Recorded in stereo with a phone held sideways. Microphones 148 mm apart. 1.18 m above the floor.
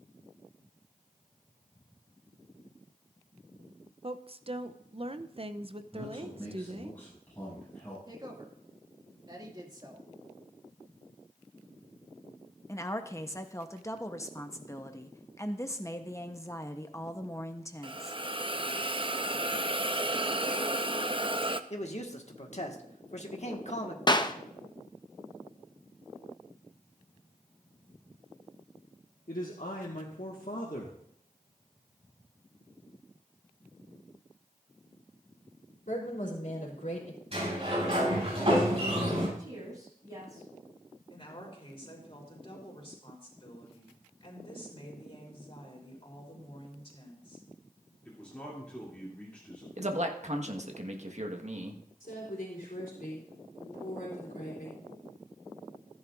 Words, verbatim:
Folks don't learn things with their That's legs, do they? Most plumb and healthy. Take over. Betty did so. In our case, I felt a double responsibility, and this made the anxiety all the more intense. It was useless to protest, for she became calm and... It is I and my poor father. Burton was a man of great... Tears, yes. In our case, I felt a double responsibility, and this made the anxiety all the more intense. It was not until he had reached his... It's a black conscience that can make you feared of me. Set up with English roast beef, pour over the gravy.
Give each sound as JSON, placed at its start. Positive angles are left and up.
{"t": 4.0, "sound": "a woman speaking", "side_deg": -40, "distance_m": 0.6}
{"t": 5.9, "sound": "a man speaking", "side_deg": 10, "distance_m": 7.5}
{"t": 8.1, "sound": "a woman speaking", "side_deg": -30, "distance_m": 2.0}
{"t": 12.7, "sound": "a woman speaking", "side_deg": 20, "distance_m": 0.8}
{"t": 17.8, "sound": "a hiss", "side_deg": -35, "distance_m": 0.5}
{"t": 21.7, "sound": "a man speaking", "side_deg": 50, "distance_m": 1.5}
{"t": 24.1, "sound": "a clap", "side_deg": 30, "distance_m": 0.6}
{"t": 29.3, "sound": "a man speaking", "side_deg": 65, "distance_m": 1.5}
{"t": 35.9, "sound": "a woman speaking", "side_deg": 55, "distance_m": 3.5}
{"t": 37.3, "sound": "a sliding door", "side_deg": -40, "distance_m": 6.5}
{"t": 39.4, "sound": "a woman speaking", "side_deg": -25, "distance_m": 8.0}
{"t": 41.1, "sound": "a woman speaking", "side_deg": 40, "distance_m": 3.5}
{"t": 48.0, "sound": "a man speaking", "side_deg": 10, "distance_m": 2.5}
{"t": 49.8, "sound": "a man speaking", "side_deg": -50, "distance_m": 1.3}
{"t": 52.0, "sound": "a woman speaking", "side_deg": 75, "distance_m": 3.5}